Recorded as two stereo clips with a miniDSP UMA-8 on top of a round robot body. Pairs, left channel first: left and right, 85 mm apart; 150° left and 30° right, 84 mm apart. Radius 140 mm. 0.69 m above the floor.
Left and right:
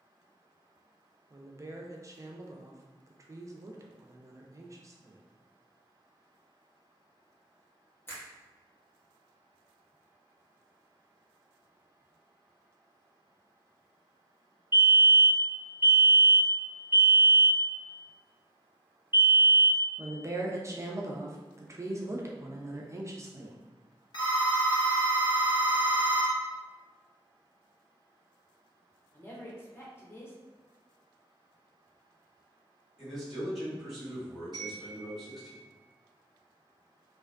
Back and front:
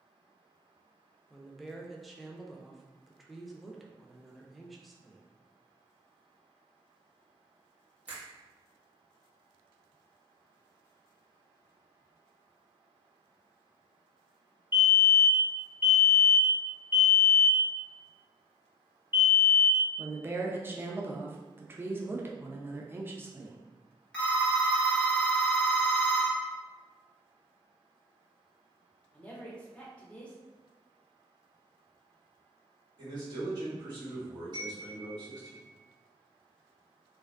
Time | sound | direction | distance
1.3 | a woman speaking | 120° right | 0.6 m
8.1 | a finger snap | 35° left | 1.1 m
14.7 | a fire alarm | 45° right | 1.7 m
20.0 | a woman speaking | 75° right | 0.6 m
24.1 | a phone ringing | 75° left | 1.0 m
29.1 | a woman speaking | 90° left | 0.9 m
33.0 | a man speaking | straight ahead | 1.6 m
34.5 | a chime | 55° right | 1.1 m